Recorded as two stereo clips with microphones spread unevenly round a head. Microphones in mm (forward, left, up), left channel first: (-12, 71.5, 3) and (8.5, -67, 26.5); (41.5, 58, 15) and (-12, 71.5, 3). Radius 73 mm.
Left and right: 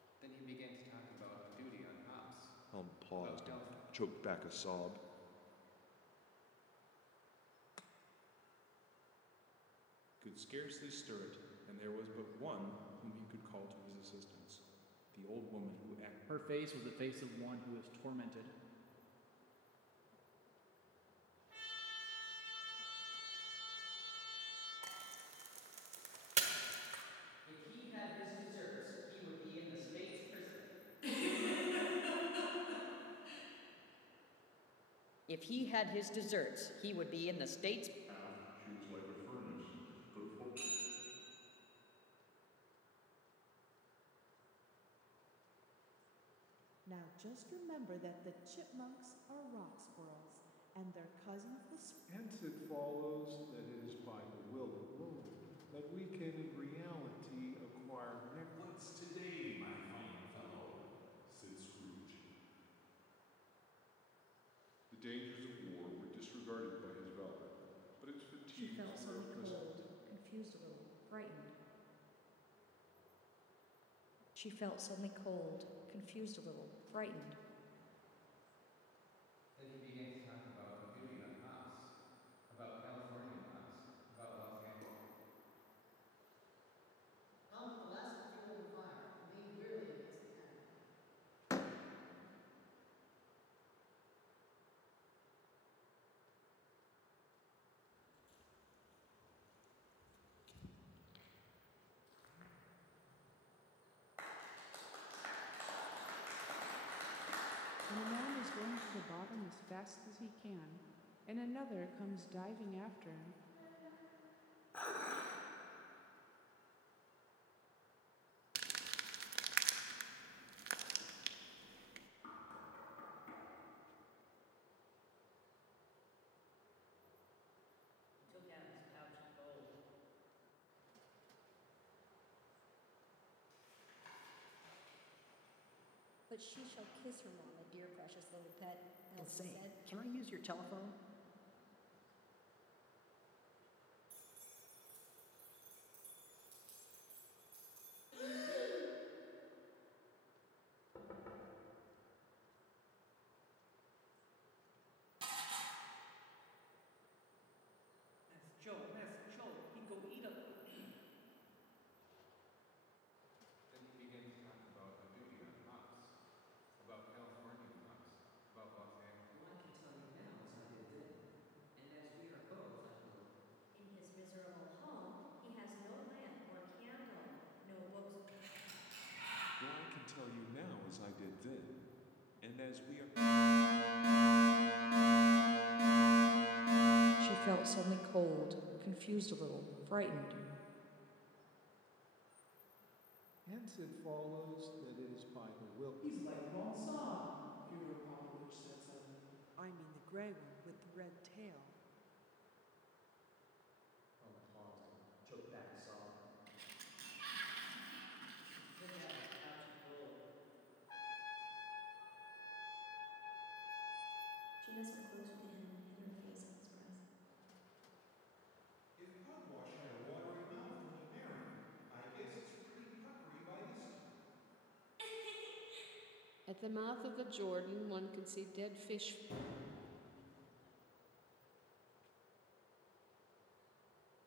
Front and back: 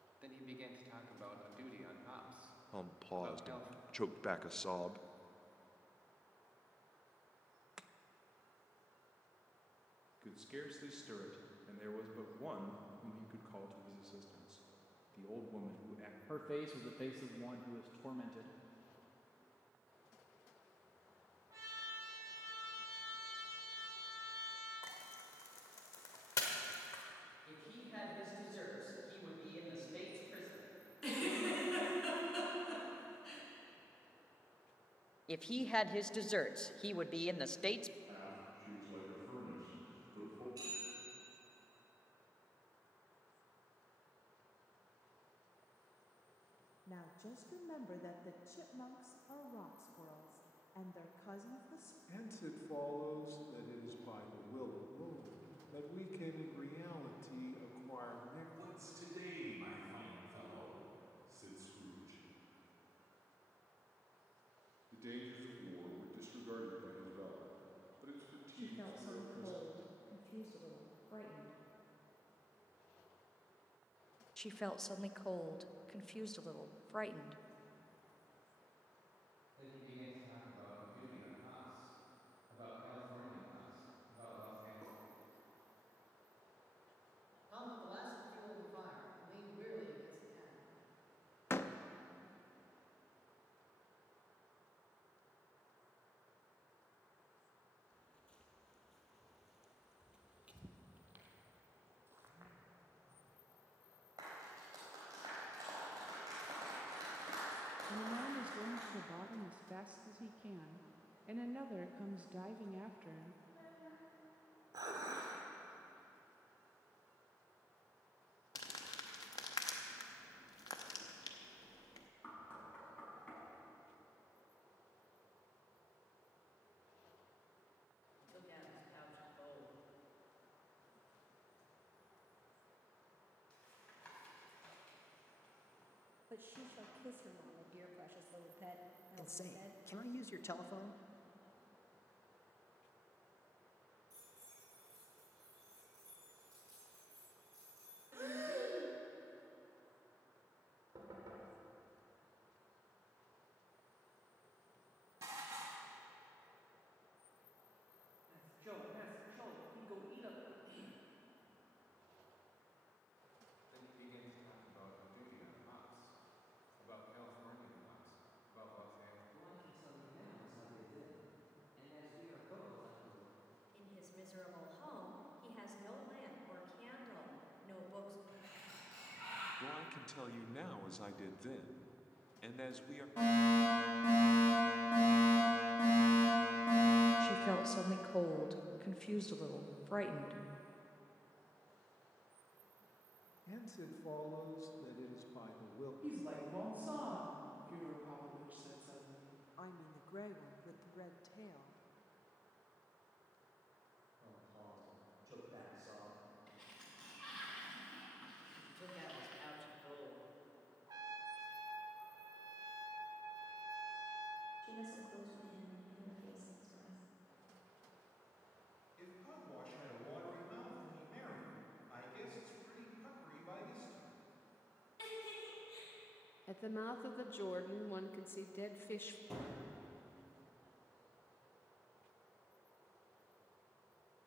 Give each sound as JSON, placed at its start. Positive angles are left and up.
{"t": 0.2, "sound": "a man speaking", "azimuth_deg": 105, "distance_m": 1.9}
{"t": 2.7, "sound": "a man speaking", "azimuth_deg": 70, "distance_m": 0.5}
{"t": 7.8, "sound": "chopping", "azimuth_deg": 110, "distance_m": 0.5}
{"t": 10.2, "sound": "a man speaking", "azimuth_deg": -125, "distance_m": 1.0}
{"t": 16.3, "sound": "a man speaking", "azimuth_deg": -105, "distance_m": 0.5}
{"t": 21.5, "sound": "a trumpet", "azimuth_deg": -160, "distance_m": 3.0}
{"t": 24.8, "sound": "frying", "azimuth_deg": -45, "distance_m": 1.2}
{"t": 27.4, "sound": "a woman speaking", "azimuth_deg": 60, "distance_m": 5.5}
{"t": 31.0, "sound": "a giggle", "azimuth_deg": 70, "distance_m": 6.0}
{"t": 35.3, "sound": "a woman speaking", "azimuth_deg": 65, "distance_m": 0.6}
{"t": 38.1, "sound": "a man speaking", "azimuth_deg": -160, "distance_m": 5.5}
{"t": 40.5, "sound": "a bell", "azimuth_deg": -160, "distance_m": 4.0}
{"t": 46.9, "sound": "a woman speaking", "azimuth_deg": -55, "distance_m": 0.5}
{"t": 52.1, "sound": "a man speaking", "azimuth_deg": 20, "distance_m": 1.7}
{"t": 58.5, "sound": "a man speaking", "azimuth_deg": 160, "distance_m": 3.0}
{"t": 64.9, "sound": "a man speaking", "azimuth_deg": 175, "distance_m": 1.5}
{"t": 68.5, "sound": "a woman speaking", "azimuth_deg": -80, "distance_m": 0.9}
{"t": 74.4, "sound": "a woman speaking", "azimuth_deg": 75, "distance_m": 0.8}
{"t": 79.6, "sound": "a man speaking", "azimuth_deg": -175, "distance_m": 5.5}
{"t": 84.8, "sound": "a pop", "azimuth_deg": -110, "distance_m": 4.5}
{"t": 87.5, "sound": "a man speaking", "azimuth_deg": 100, "distance_m": 5.0}
{"t": 91.5, "sound": "a door slam", "azimuth_deg": 25, "distance_m": 0.6}
{"t": 97.9, "sound": "footsteps", "azimuth_deg": 35, "distance_m": 1.6}
{"t": 104.2, "sound": "a clap", "azimuth_deg": -155, "distance_m": 4.0}
{"t": 107.9, "sound": "a woman speaking", "azimuth_deg": 180, "distance_m": 0.6}
{"t": 113.4, "sound": "a child speaking", "azimuth_deg": 45, "distance_m": 6.0}
{"t": 114.7, "sound": "dishes clattering", "azimuth_deg": 180, "distance_m": 1.6}
{"t": 118.5, "sound": "crumpling", "azimuth_deg": -60, "distance_m": 0.6}
{"t": 122.2, "sound": "knocking", "azimuth_deg": 55, "distance_m": 6.0}
{"t": 128.2, "sound": "a man speaking", "azimuth_deg": 25, "distance_m": 4.0}
{"t": 133.5, "sound": "tapping", "azimuth_deg": 55, "distance_m": 5.5}
{"t": 136.3, "sound": "a woman speaking", "azimuth_deg": -145, "distance_m": 1.0}
{"t": 139.2, "sound": "a man speaking", "azimuth_deg": 25, "distance_m": 0.7}
{"t": 144.1, "sound": "keys jangling", "azimuth_deg": -135, "distance_m": 6.0}
{"t": 148.1, "sound": "breathing", "azimuth_deg": 135, "distance_m": 1.6}
{"t": 150.9, "sound": "knocking", "azimuth_deg": 170, "distance_m": 2.5}
{"t": 155.2, "sound": "dishes clattering", "azimuth_deg": -140, "distance_m": 0.9}
{"t": 158.3, "sound": "a man speaking", "azimuth_deg": -125, "distance_m": 2.0}
{"t": 160.7, "sound": "throat clearing", "azimuth_deg": 180, "distance_m": 5.0}
{"t": 163.7, "sound": "a man speaking", "azimuth_deg": 20, "distance_m": 3.0}
{"t": 169.3, "sound": "a man speaking", "azimuth_deg": -95, "distance_m": 2.5}
{"t": 173.7, "sound": "a woman speaking", "azimuth_deg": 65, "distance_m": 3.5}
{"t": 178.3, "sound": "a sliding door", "azimuth_deg": -95, "distance_m": 2.5}
{"t": 179.6, "sound": "a man speaking", "azimuth_deg": 65, "distance_m": 1.0}
{"t": 183.2, "sound": "a fire alarm", "azimuth_deg": -85, "distance_m": 3.5}
{"t": 187.2, "sound": "a woman speaking", "azimuth_deg": -105, "distance_m": 0.8}
{"t": 193.5, "sound": "a man speaking", "azimuth_deg": -20, "distance_m": 1.0}
{"t": 196.0, "sound": "a woman speaking", "azimuth_deg": 110, "distance_m": 2.5}
{"t": 199.6, "sound": "a woman speaking", "azimuth_deg": -40, "distance_m": 0.6}
{"t": 204.2, "sound": "a man speaking", "azimuth_deg": -145, "distance_m": 4.0}
{"t": 206.5, "sound": "a sliding door", "azimuth_deg": -100, "distance_m": 1.1}
{"t": 208.6, "sound": "a man speaking", "azimuth_deg": 70, "distance_m": 3.5}
{"t": 210.9, "sound": "a trumpet", "azimuth_deg": 165, "distance_m": 0.8}
{"t": 214.6, "sound": "a woman speaking", "azimuth_deg": -105, "distance_m": 3.0}
{"t": 219.0, "sound": "a man speaking", "azimuth_deg": 50, "distance_m": 4.0}
{"t": 225.0, "sound": "a giggle", "azimuth_deg": -30, "distance_m": 2.0}
{"t": 226.5, "sound": "a woman speaking", "azimuth_deg": -50, "distance_m": 0.7}
{"t": 229.3, "sound": "a gunshot", "azimuth_deg": 65, "distance_m": 5.0}